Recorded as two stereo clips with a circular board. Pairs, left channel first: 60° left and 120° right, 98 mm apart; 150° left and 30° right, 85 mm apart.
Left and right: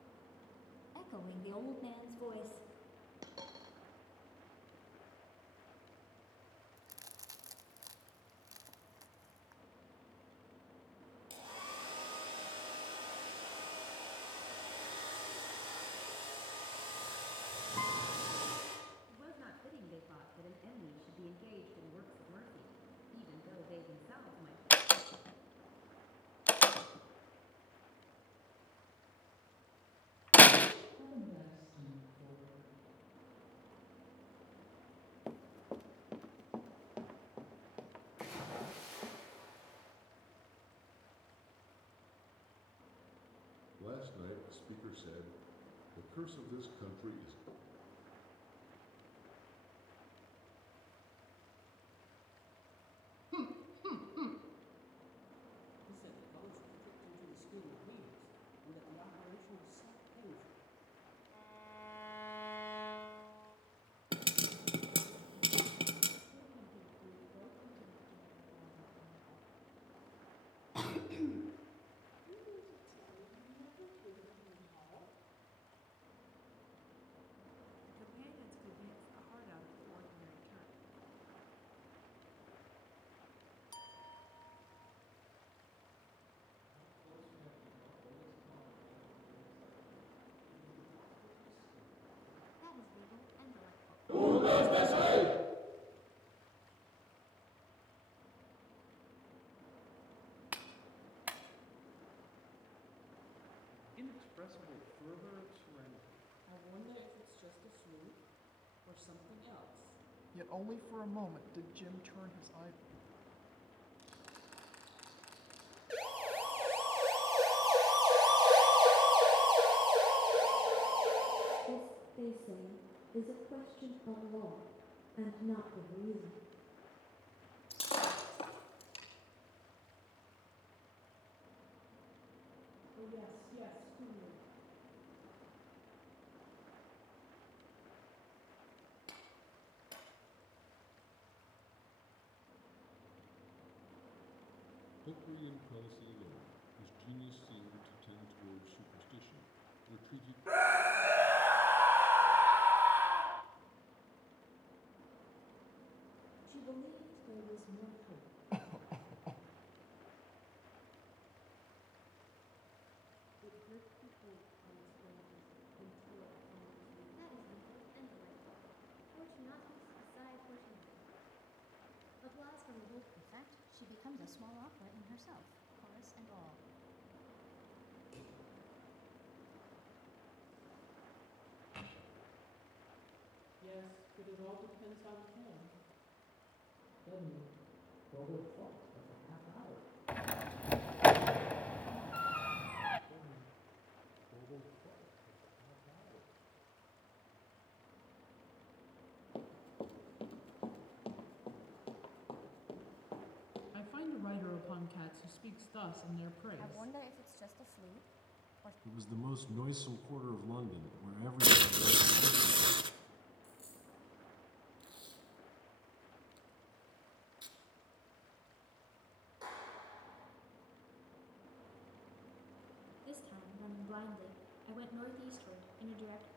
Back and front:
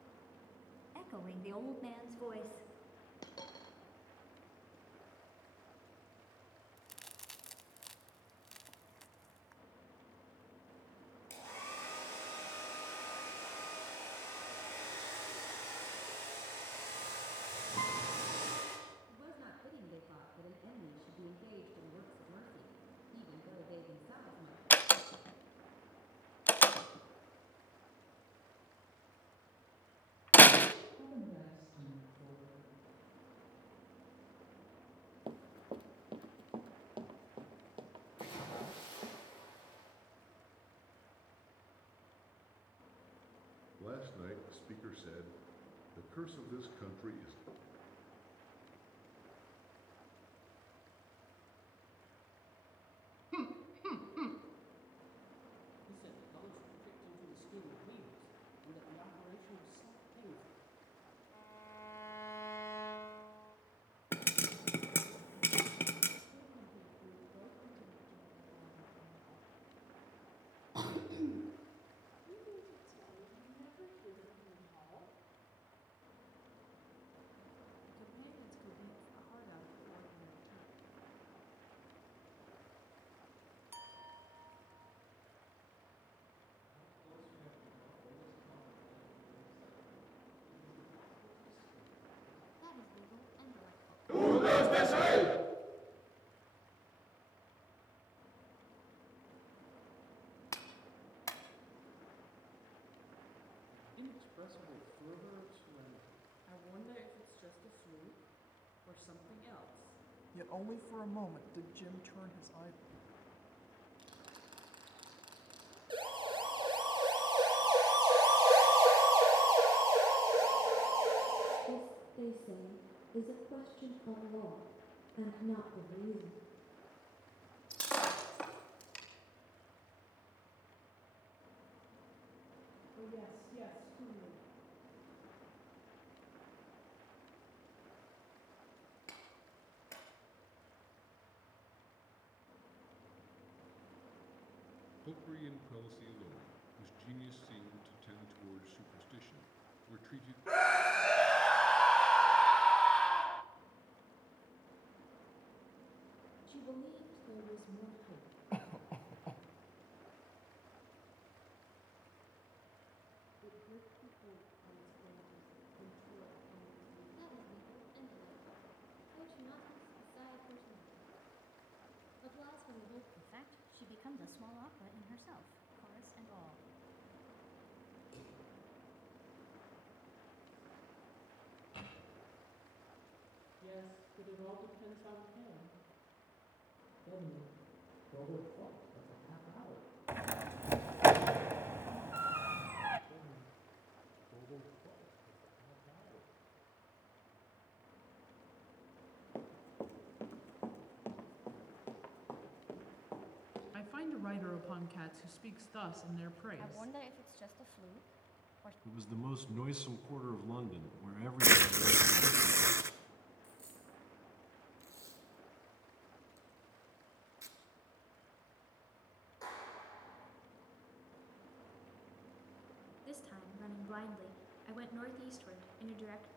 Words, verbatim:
echoing the old man's voice. That an enemy should be engaged in works of mercy, even though they themselves might. Last night, the speaker said, "The curse of this country is..." Inexpressible fervor of surrender. I wonder if it's just a fluke or something else. Yet only for a moment did Jim turn his eyes. This, they say, is a question of law and not of reason. Oh yes, yes, truly. Popery and prelacy alone, whose genius seemed to tend towards superstition, were treated... She believed there was more hope. It hurt people on its branches and tore upon its leaves. That is evil and delightful. Ought you not to sigh personally? But blasphemy. In fact, she becomes a small opera in herself, chorus and all. Yes, but it all depends on him. Then go with what? That's a half hour. Then go with what? That's a half hour. I find a writer upon cats who speaks thus in their praise. I wonder if it's just a fluke, or... It was the most noisome quarter of London, where everyone... This time, running blindly, I went northeastward in a direct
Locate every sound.
0.9 s a woman speaking: 25° left, 1.9 m; by 2.7 s 75° left, 3.5 m
3.2 s a dropped coin: 170° right, 1.4 m
6.8 s a crack: 130° right, 0.8 m
11.3 s a hair dryer: 150° right, 6 m
17.8 s a guitar: 120° left, 8.5 m
19.1 s a woman speaking: 50° right, 3 m
24.7 s a door slam: 110° left, 0.7 m
31.0 s a woman speaking: 95° right, 8 m
35.3 s running footsteps: 30° right, 0.9 m; by 39.2 s 45° right, 3 m
38.2 s a splash: 155° left, 8 m
43.8 s a man speaking: 105° right, 3.5 m
47.5 s knocking: 95° left, 2.5 m
53.3 s laughter: 105° right, 2.5 m
55.9 s a man speaking: 115° left, 6 m
61.3 s a violin: 115° left, 1.0 m
64.1 s a pop: 145° right, 0.9 m
66.3 s a woman speaking: 75° right, 6.5 m
70.8 s a cough: 25° right, 2.5 m
72.3 s a woman speaking: 90° left, 8.5 m
77.9 s a woman speaking: 175° left, 3 m
83.7 s a clink: 25° left, 1.7 m
86.7 s a man speaking: 130° right, 9.5 m
92.6 s a woman speaking: 120° left, 2.5 m
94.1 s a shout: 125° right, 3 m
100.5 s a clap: 175° left, 1.6 m
103.7 s a man speaking: 40° right, 3 m
106.5 s a woman speaking: 140° right, 3.5 m
110.3 s a woman speaking: straight behind, 1.1 m
112.8 s ticking: 55° right, 3 m
115.9 s a siren: 40° right, 3 m; by 121.6 s 85° right, 8 m
121.7 s a woman speaking: 130° left, 3.5 m
127.7 s breaking glass: 75° left, 4.5 m
133.0 s a woman speaking: 140° right, 5 m
139.1 s a clap: 160° right, 4 m
145.0 s a man speaking: 65° left, 2.5 m
150.5 s a scream: 140° right, 1.0 m
156.5 s a woman speaking: 125° left, 5 m
158.5 s a cough: 175° right, 0.9 m
163.4 s a woman speaking: 120° left, 2.5 m
167.2 s a woman speaking: 120° left, 4 m
173.2 s a woman speaking: 85° right, 1.9 m
178.1 s a drawer: 150° left, 9.5 m
183.6 s a woman speaking: 80° right, 5 m
187.1 s a man speaking: 135° left, 6 m
190.1 s a door slam: straight ahead, 0.8 m
193.1 s a man speaking: 95° left, 5.5 m
199.3 s running footsteps: 85° left, 1.6 m
203.7 s a woman speaking: 60° left, 2.5 m
206.6 s a woman speaking: 85° left, 1.1 m
208.8 s a man speaking: 105° right, 1.4 m
211.4 s tearing paper: 90° right, 0.6 m
213.4 s a dropped coin: 75° left, 6 m
214.8 s tape being pulled: 85° right, 1.8 m
219.4 s a clap: 165° right, 8.5 m
223.1 s a woman speaking: 120° right, 3 m